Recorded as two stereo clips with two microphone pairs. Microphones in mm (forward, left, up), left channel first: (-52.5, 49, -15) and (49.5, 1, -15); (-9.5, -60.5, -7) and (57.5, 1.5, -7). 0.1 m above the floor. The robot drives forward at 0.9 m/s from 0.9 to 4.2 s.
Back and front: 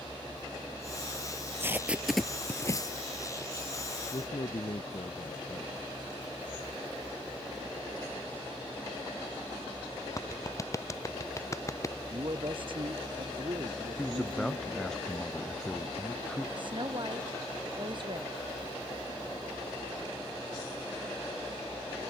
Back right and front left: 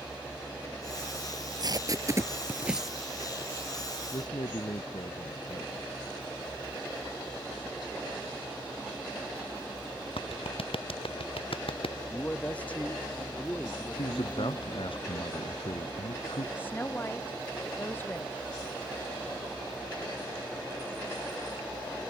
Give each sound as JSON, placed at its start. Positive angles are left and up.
{"t": 1.3, "sound": "tape being pulled", "azimuth_deg": 30}
{"t": 4.1, "sound": "a man speaking", "azimuth_deg": -165}
{"t": 10.2, "sound": "a clap", "azimuth_deg": -145}
{"t": 12.1, "sound": "a man speaking", "azimuth_deg": -65}
{"t": 14.0, "sound": "a man speaking", "azimuth_deg": -120}
{"t": 16.6, "sound": "a woman speaking", "azimuth_deg": -70}